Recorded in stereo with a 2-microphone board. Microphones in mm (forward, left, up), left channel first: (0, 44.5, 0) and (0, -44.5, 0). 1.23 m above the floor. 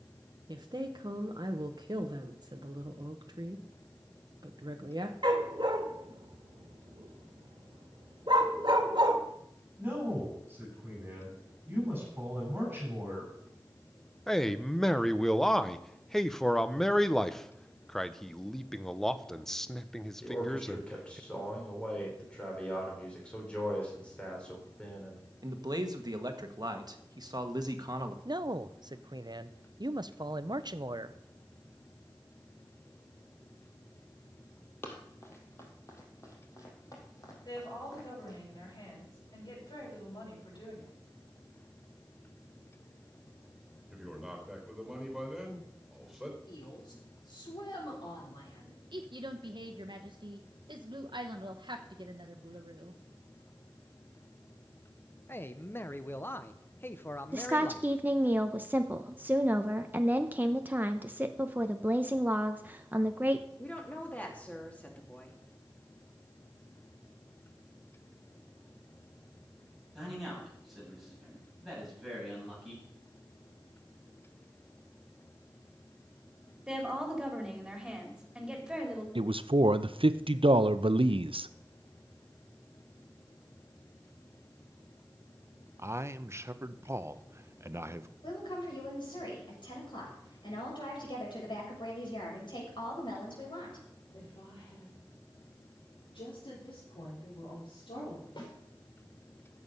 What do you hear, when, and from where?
0.5 s a woman speaking: 50° right (ahead or behind), 1.0 m
5.2 s a dog barking: 55° right (ahead or behind), 1.3 m
9.8 s a man speaking: 20° right (ahead or behind), 8.5 m
14.3 s a man speaking: 5° left (ahead or behind), 0.7 m
20.2 s a man speaking: 10° left (ahead or behind), 4 m
25.4 s a man speaking: 50° right (ahead or behind), 1.4 m
28.2 s a man speaking: 50° right (ahead or behind), 0.6 m
34.8 s running footsteps: 25° left (ahead or behind), 2 m; by 38.4 s 45° left (ahead or behind), 4 m
37.5 s a woman speaking: 50° left (ahead or behind), 7 m
43.9 s a man speaking: centre (ahead or behind), 4 m
46.5 s a woman speaking: 55° left (ahead or behind), 4 m
48.9 s a woman speaking: 60° right (ahead or behind), 0.9 m
55.3 s a man speaking: 25° left (ahead or behind), 0.6 m
57.3 s a woman speaking: 20° right (ahead or behind), 0.6 m
63.6 s a woman speaking: 15° left (ahead or behind), 2.5 m
70.0 s a man speaking: 5° right (ahead or behind), 8 m
76.7 s a woman speaking: 5° right (ahead or behind), 3.5 m
79.2 s a man speaking: 80° right, 0.6 m
85.8 s a man speaking: 30° right (ahead or behind), 0.6 m
88.2 s a woman speaking: 60° left (ahead or behind), 6 m
94.1 s a woman speaking: 70° left (ahead or behind), 4 m
98.4 s a snare drum: 60° left (ahead or behind), 5 m